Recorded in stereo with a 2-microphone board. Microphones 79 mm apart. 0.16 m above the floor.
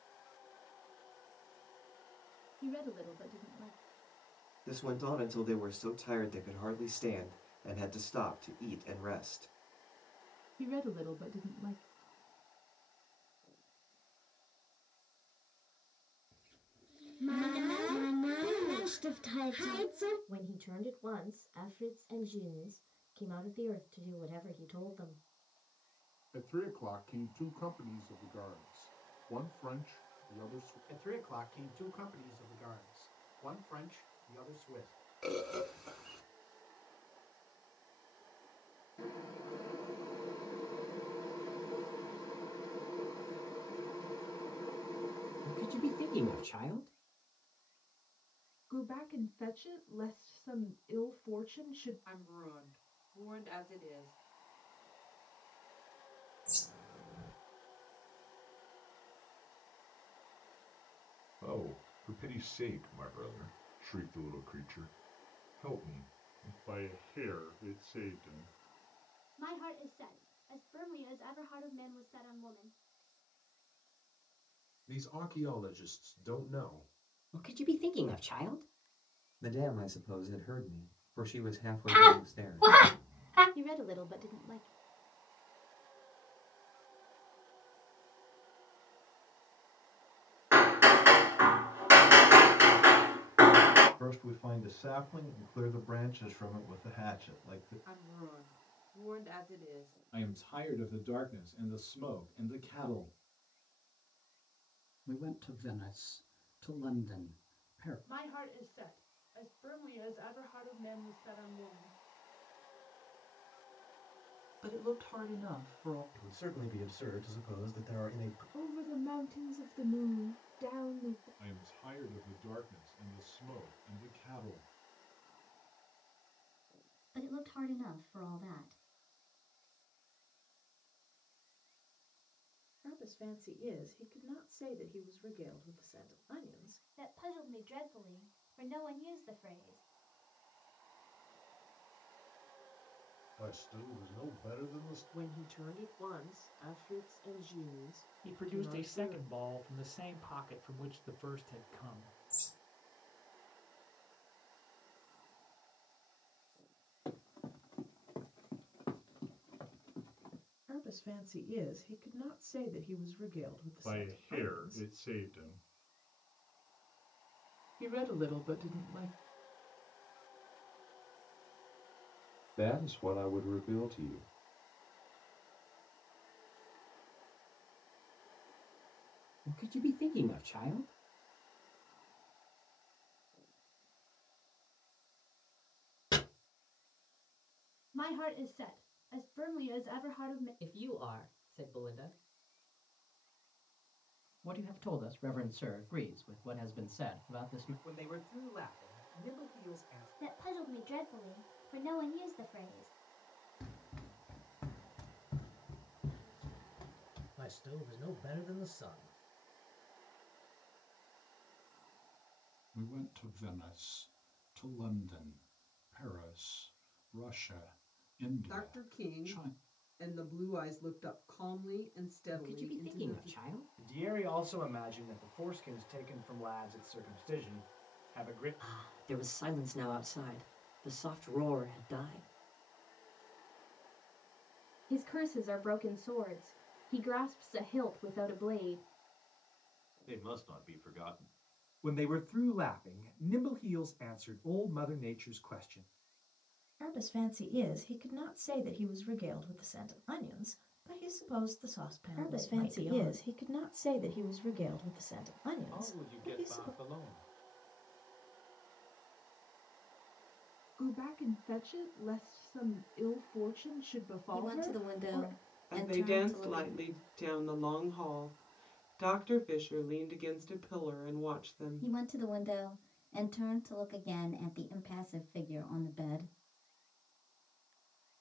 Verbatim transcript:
He read a little, but didn't write. This went on until they were so tired they could hardly stand and had to stop to eat and rest. He read a little, but didn't write. When he turned it once, Afrits and Jinns came out of the earth to do whatever he told them. At three o'clock came two companies of the guards, one French, the other Swiss. At three o'clock came two companies of the guards, one French, the other Swiss. What could you be thinking of, child? Go back and fetch it, lest some ill fortune should... I'm ruined. Ruined as it is. Oh, for pity's sake, my brother, shrieked the little creature. Help me. By a hair, it saved him. My heart is set, as firmly as ever heart of man was set on woman. These archaeologists don't know. What could you be thinking of, child? Madame, I suppose, had heard me, for she was halfway down the stairs. He read a little, but didn't like it. First we find a sapling and clear the branches from it with a hatchet, like the... I'm ruined. Ruined as it is. I am tired of the darkness and the smoke and the cattle. We went to Venice, to London, Paris. My heart is set, as firmly as ever heart of man was set on woman. But it looked hard enough for all. It would certainly be absurd to suppose that there are in a... Over the mountains of the moon, down the... I am tired of the darkness and the smoke and the cattle. But it looked hard enough for all that. Sharp as fancy is, he could not say that he was regaled with the scent of onions. That puzzled me dreadfully, for no one used the phrase. My stew was no better than the... When he turned it once, Afrits and Jinns... He produced a second ball from the same pocket from which the first had come. Sharp as fancy is, he could not say that he was regaled with the scent of onions. By a hair, it saved him. He read a little, but didn't like... That is what I would reveal to you. What could you be thinking of, child? My heart is set, as firmly as ever heart of man. If you are, said Belinda. What you have told us, Reverend Sir, agrees with what has been said about this. When they were through laughing, Nimbleheels asked... That puzzled me dreadfully, for no one used the phrase. My stove is no better than the sun. We went to Venice, to London, Paris, Russia, India, Doctor King China. And the blue eyes looked up calmly and steadily. What could you be thinking of, child? Dieri also imagined that the foreskins taken from lads at circumcision have a grit. There was silence now outside. The soft roar had died. His curses are broken swords. He grasps a hilt without a blade. They must not be forgotten. When they were through laughing, Nimbleheels answered Old Mother Nature's question. Sharp as fancy is, he could not say that he was regaled with the scent of onions, but he supposed the saucepan. Sharp as fancy is, he could not say that he was regaled with the scent of onions. How will you get Bath alone? Go back and fetch it, lest some ill fortune should befall her. He went her, to the window or... and they danced lightly down the long hall. Doctor Fisher leaned against a pillar and watched them. He went to the window and turned to look again at the impassive figure on the bed.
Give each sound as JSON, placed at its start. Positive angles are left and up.
{"t": 2.6, "sound": "a woman speaking", "side_deg": 15, "distance_m": 1.5}
{"t": 4.7, "sound": "a man speaking", "side_deg": 15, "distance_m": 1.2}
{"t": 10.6, "sound": "a woman speaking", "side_deg": -30, "distance_m": 1.2}
{"t": 16.3, "sound": "a cupboard door", "side_deg": -10, "distance_m": 0.7}
{"t": 20.3, "sound": "a woman speaking", "side_deg": -20, "distance_m": 1.1}
{"t": 26.3, "sound": "a man speaking", "side_deg": 35, "distance_m": 1.4}
{"t": 30.9, "sound": "a man speaking", "side_deg": 15, "distance_m": 1.8}
{"t": 35.2, "sound": "a bird", "side_deg": 0, "distance_m": 1.0}
{"t": 39.0, "sound": "boiling", "side_deg": 40, "distance_m": 0.9}
{"t": 45.4, "sound": "a woman speaking", "side_deg": 30, "distance_m": 1.4}
{"t": 48.7, "sound": "a woman speaking", "side_deg": 20, "distance_m": 1.2}
{"t": 52.0, "sound": "a woman speaking", "side_deg": 10, "distance_m": 1.7}
{"t": 56.5, "sound": "a bird", "side_deg": -20, "distance_m": 1.2}
{"t": 61.4, "sound": "a man speaking", "side_deg": -20, "distance_m": 1.5}
{"t": 66.7, "sound": "a man speaking", "side_deg": -15, "distance_m": 1.3}
{"t": 69.4, "sound": "a woman speaking", "side_deg": 40, "distance_m": 1.6}
{"t": 74.9, "sound": "a man speaking", "side_deg": 45, "distance_m": 1.6}
{"t": 77.3, "sound": "a woman speaking", "side_deg": 10, "distance_m": 1.2}
{"t": 79.4, "sound": "a man speaking", "side_deg": 45, "distance_m": 1.9}
{"t": 81.9, "sound": "a scream", "side_deg": -20, "distance_m": 1.2}
{"t": 83.5, "sound": "a woman speaking", "side_deg": 10, "distance_m": 1.1}
{"t": 90.5, "sound": "hammering", "side_deg": -30, "distance_m": 0.7}
{"t": 94.0, "sound": "a man speaking", "side_deg": 35, "distance_m": 2.0}
{"t": 97.8, "sound": "a woman speaking", "side_deg": -30, "distance_m": 1.5}
{"t": 100.1, "sound": "a man speaking", "side_deg": 25, "distance_m": 1.5}
{"t": 105.1, "sound": "a man speaking", "side_deg": 30, "distance_m": 2.0}
{"t": 108.1, "sound": "a woman speaking", "side_deg": 45, "distance_m": 1.7}
{"t": 114.6, "sound": "a woman speaking", "side_deg": -30, "distance_m": 1.2}
{"t": 116.1, "sound": "a man speaking", "side_deg": 35, "distance_m": 2.0}
{"t": 118.5, "sound": "a woman speaking", "side_deg": 25, "distance_m": 1.3}
{"t": 121.4, "sound": "a man speaking", "side_deg": -10, "distance_m": 1.6}
{"t": 127.1, "sound": "a woman speaking", "side_deg": -5, "distance_m": 1.4}
{"t": 132.8, "sound": "a woman speaking", "side_deg": 15, "distance_m": 1.2}
{"t": 137.0, "sound": "a woman speaking", "side_deg": -15, "distance_m": 1.0}
{"t": 143.4, "sound": "a man speaking", "side_deg": 30, "distance_m": 1.9}
{"t": 145.1, "sound": "a woman speaking", "side_deg": 10, "distance_m": 1.1}
{"t": 148.2, "sound": "a man speaking", "side_deg": 0, "distance_m": 1.4}
{"t": 152.3, "sound": "a bird", "side_deg": 25, "distance_m": 1.9}
{"t": 157.1, "sound": "running footsteps", "side_deg": 35, "distance_m": 0.9}
{"t": 160.7, "sound": "a woman speaking", "side_deg": -25, "distance_m": 1.8}
{"t": 163.8, "sound": "a man speaking", "side_deg": 0, "distance_m": 1.5}
{"t": 167.8, "sound": "a woman speaking", "side_deg": -25, "distance_m": 1.1}
{"t": 172.6, "sound": "a man speaking", "side_deg": 30, "distance_m": 1.4}
{"t": 179.4, "sound": "a woman speaking", "side_deg": 35, "distance_m": 1.2}
{"t": 186.1, "sound": "chopping", "side_deg": 60, "distance_m": 1.3}
{"t": 187.9, "sound": "a woman speaking", "side_deg": 40, "distance_m": 2.0}
{"t": 190.6, "sound": "a man speaking", "side_deg": 25, "distance_m": 2.0}
{"t": 194.4, "sound": "a man speaking", "side_deg": 25, "distance_m": 1.1}
{"t": 197.8, "sound": "a man speaking", "side_deg": 35, "distance_m": 1.9}
{"t": 200.2, "sound": "a woman speaking", "side_deg": 35, "distance_m": 1.9}
{"t": 203.6, "sound": "running footsteps", "side_deg": -5, "distance_m": 0.9}
{"t": 207.4, "sound": "a man speaking", "side_deg": -25, "distance_m": 1.4}
{"t": 212.7, "sound": "a man speaking", "side_deg": -10, "distance_m": 1.5}
{"t": 218.5, "sound": "a woman speaking", "side_deg": 40, "distance_m": 1.9}
{"t": 222.3, "sound": "a woman speaking", "side_deg": -15, "distance_m": 1.3}
{"t": 223.8, "sound": "a man speaking", "side_deg": -20, "distance_m": 1.1}
{"t": 228.6, "sound": "a man speaking", "side_deg": 10, "distance_m": 1.3}
{"t": 234.9, "sound": "a woman speaking", "side_deg": 25, "distance_m": 1.1}
{"t": 240.1, "sound": "a man speaking", "side_deg": -5, "distance_m": 1.0}
{"t": 241.8, "sound": "a man speaking", "side_deg": 20, "distance_m": 1.7}
{"t": 246.8, "sound": "a woman speaking", "side_deg": -15, "distance_m": 1.2}
{"t": 252.2, "sound": "a woman speaking", "side_deg": 15, "distance_m": 1.3}
{"t": 255.7, "sound": "a man speaking", "side_deg": 20, "distance_m": 1.2}
{"t": 260.8, "sound": "a woman speaking", "side_deg": 25, "distance_m": 1.3}
{"t": 264.3, "sound": "a woman speaking", "side_deg": 20, "distance_m": 1.4}
{"t": 265.7, "sound": "a woman speaking", "side_deg": 5, "distance_m": 1.7}
{"t": 271.8, "sound": "a woman speaking", "side_deg": 25, "distance_m": 1.5}